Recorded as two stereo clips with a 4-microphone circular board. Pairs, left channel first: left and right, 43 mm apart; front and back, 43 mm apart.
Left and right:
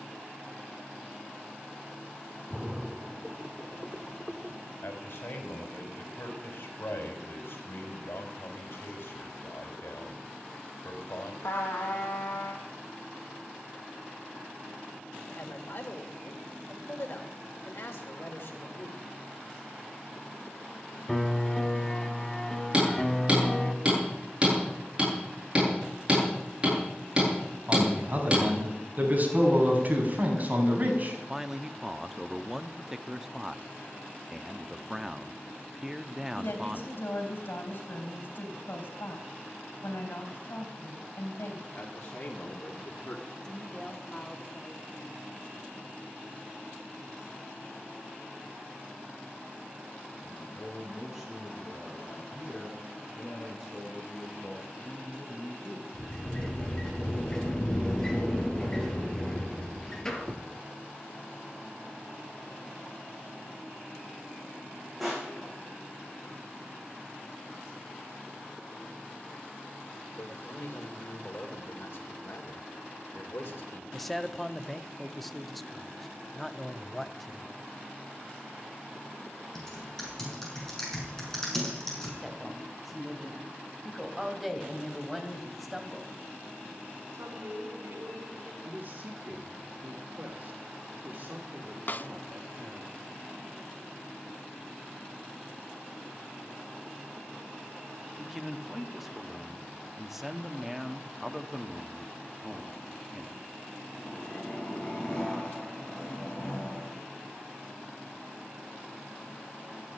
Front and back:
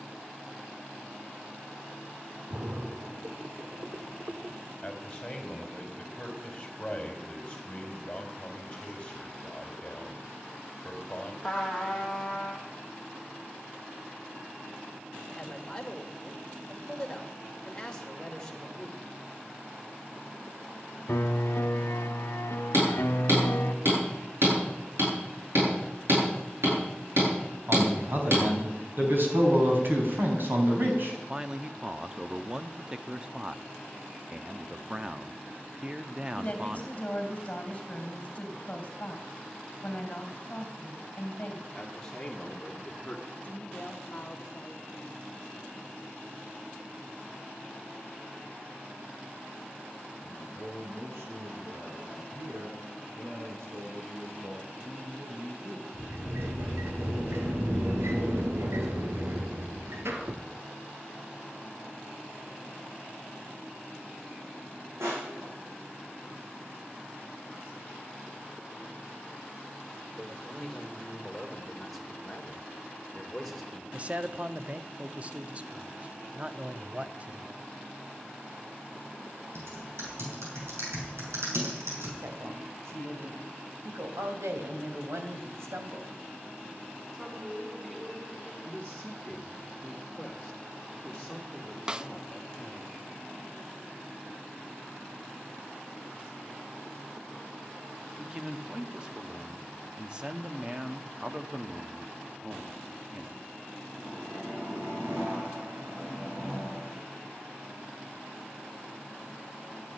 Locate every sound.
2.5 s a splash: 165° right, 1.1 m
4.8 s a man speaking: 70° left, 4 m
11.4 s a trumpet: 90° left, 3.5 m
15.3 s a man speaking: 75° left, 2.5 m
21.1 s a piano: 5° left, 1.1 m
22.7 s hammering: 160° right, 9.5 m
27.7 s a man speaking: 140° right, 4.5 m
31.3 s a man speaking: 160° right, 0.6 m
36.4 s a woman speaking: 60° left, 3.5 m
41.8 s a man speaking: 70° left, 1.5 m
43.4 s a woman speaking: 25° left, 1.2 m
50.2 s a man speaking: straight behind, 5.5 m
55.9 s a sliding door: 165° left, 2.5 m
65.0 s crushing: 175° left, 6.5 m
70.2 s a man speaking: 85° left, 2.5 m
73.9 s a man speaking: 170° left, 0.7 m
79.5 s typing on a keyboard: 165° left, 6 m
82.2 s a woman speaking: 175° left, 3 m
87.1 s a woman speaking: 105° right, 5.5 m
88.6 s a man speaking: 85° right, 1.7 m
91.9 s a snare drum: 115° left, 0.5 m
98.2 s a man speaking: 170° right, 1.1 m
103.9 s a zipper: 155° left, 7 m